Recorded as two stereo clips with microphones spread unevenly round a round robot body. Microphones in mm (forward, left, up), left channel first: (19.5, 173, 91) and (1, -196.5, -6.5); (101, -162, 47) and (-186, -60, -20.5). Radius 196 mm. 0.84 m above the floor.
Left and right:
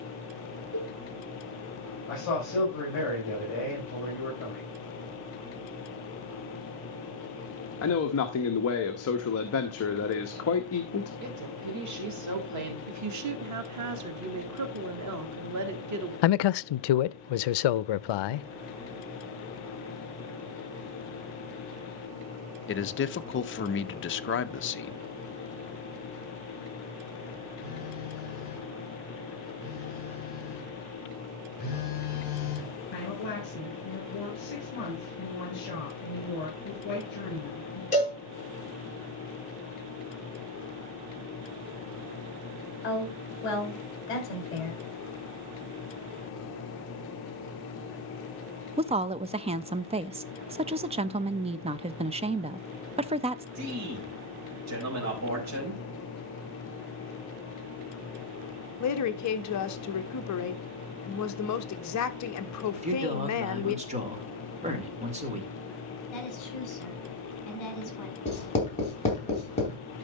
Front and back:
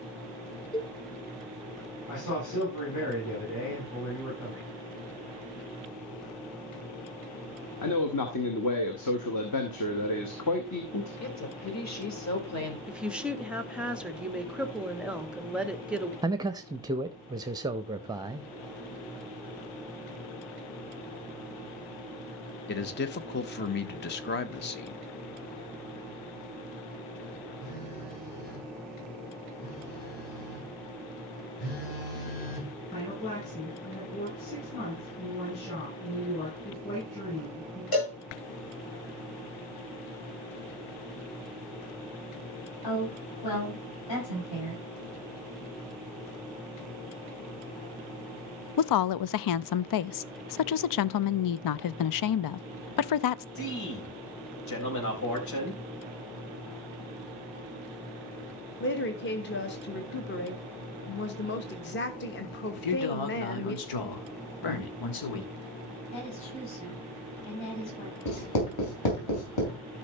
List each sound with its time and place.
0.7 s a cowbell: 95° right, 2.5 m
2.1 s a man speaking: 30° left, 6 m
7.8 s a man speaking: 30° left, 1.1 m
11.2 s a woman speaking: 55° right, 3.5 m
12.9 s a woman speaking: 120° right, 1.4 m
16.2 s a man speaking: 100° left, 0.6 m
22.7 s a man speaking: 30° left, 0.7 m
27.6 s a phone buzzing: 20° left, 4.5 m
32.9 s a woman speaking: 50° left, 5.5 m
37.9 s a cowbell: 15° left, 5.5 m
42.8 s a woman speaking: 25° left, 6 m
48.8 s a woman speaking: 35° right, 0.5 m
53.5 s a man speaking: 45° right, 4.5 m
58.8 s a woman speaking: 40° left, 1.0 m
62.8 s a man speaking: 20° right, 2.5 m
66.1 s a woman speaking: 45° left, 6 m
68.2 s writing: 15° left, 4.5 m